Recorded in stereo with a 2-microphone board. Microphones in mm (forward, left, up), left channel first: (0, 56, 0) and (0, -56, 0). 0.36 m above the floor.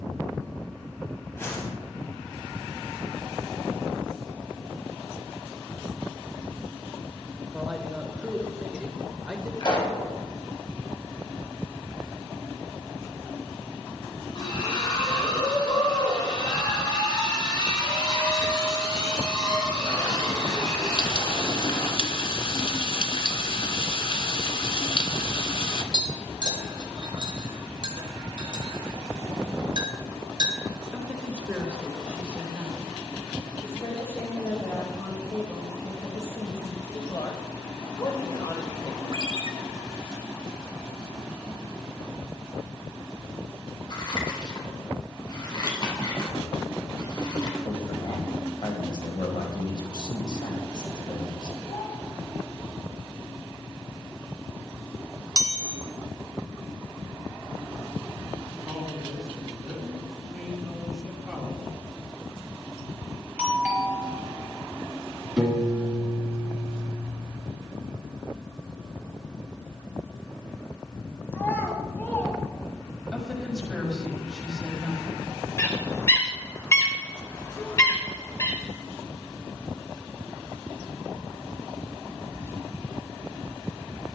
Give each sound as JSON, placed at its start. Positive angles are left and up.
{"t": 1.4, "sound": "a whoosh", "side_deg": 25, "distance_m": 2.0}
{"t": 7.5, "sound": "a man speaking", "side_deg": -10, "distance_m": 0.9}
{"t": 9.6, "sound": "a pop", "side_deg": 45, "distance_m": 1.6}
{"t": 14.3, "sound": "a splash", "side_deg": 50, "distance_m": 3.5}
{"t": 20.9, "sound": "frying", "side_deg": 50, "distance_m": 0.6}
{"t": 25.9, "sound": "tapping", "side_deg": -45, "distance_m": 1.2}
{"t": 30.9, "sound": "a woman speaking", "side_deg": -15, "distance_m": 1.6}
{"t": 33.6, "sound": "a woman speaking", "side_deg": 40, "distance_m": 2.0}
{"t": 37.1, "sound": "a man speaking", "side_deg": 40, "distance_m": 1.2}
{"t": 39.1, "sound": "a ringtone", "side_deg": -50, "distance_m": 0.8}
{"t": 43.9, "sound": "scissors", "side_deg": 45, "distance_m": 1.8}
{"t": 47.6, "sound": "a man speaking", "side_deg": 45, "distance_m": 1.8}
{"t": 51.6, "sound": "a child speaking", "side_deg": 60, "distance_m": 1.4}
{"t": 55.4, "sound": "a chime", "side_deg": -35, "distance_m": 0.7}
{"t": 58.6, "sound": "a man speaking", "side_deg": -5, "distance_m": 3.0}
{"t": 63.4, "sound": "a doorbell", "side_deg": -10, "distance_m": 2.5}
{"t": 65.4, "sound": "a piano", "side_deg": -5, "distance_m": 3.5}
{"t": 71.3, "sound": "a child speaking", "side_deg": 20, "distance_m": 2.0}
{"t": 73.1, "sound": "a woman speaking", "side_deg": 5, "distance_m": 1.9}
{"t": 75.6, "sound": "a bird", "side_deg": 25, "distance_m": 1.3}
{"t": 82.3, "sound": "whispering", "side_deg": 20, "distance_m": 2.5}